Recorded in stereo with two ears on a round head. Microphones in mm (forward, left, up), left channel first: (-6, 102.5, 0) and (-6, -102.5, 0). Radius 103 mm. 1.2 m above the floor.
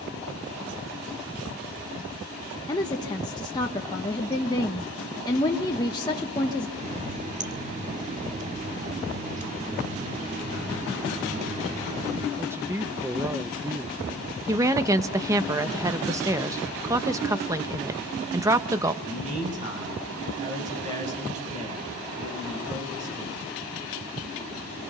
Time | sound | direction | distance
2.7 | a woman speaking | 20° left (ahead or behind) | 1.3 m
6.8 | a running tap | 35° right (ahead or behind) | 2.0 m
12.4 | a man speaking | 10° right (ahead or behind) | 0.8 m
14.5 | a woman speaking | 15° right (ahead or behind) | 1.0 m
19.0 | a man speaking | 35° right (ahead or behind) | 7.5 m